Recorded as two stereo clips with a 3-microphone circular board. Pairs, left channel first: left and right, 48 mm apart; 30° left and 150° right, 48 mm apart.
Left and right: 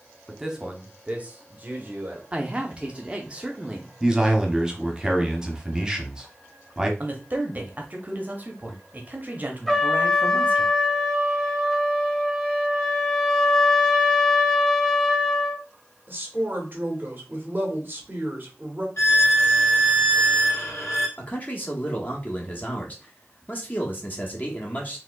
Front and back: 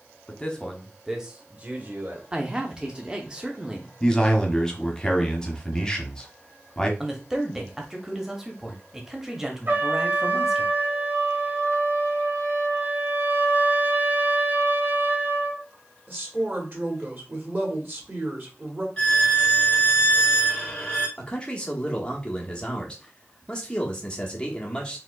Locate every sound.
0.3 s a man speaking: 15° right, 1.0 m; by 2.2 s 125° right, 1.3 m
2.3 s a man speaking: 110° right, 0.7 m
4.0 s a man speaking: 30° right, 0.9 m
7.0 s a man speaking: 75° right, 0.8 m
9.7 s a trumpet: 175° left, 1.1 m
16.1 s a woman speaking: 125° right, 1.7 m
19.0 s a violin: 100° left, 2.0 m
21.2 s a man speaking: 90° left, 1.2 m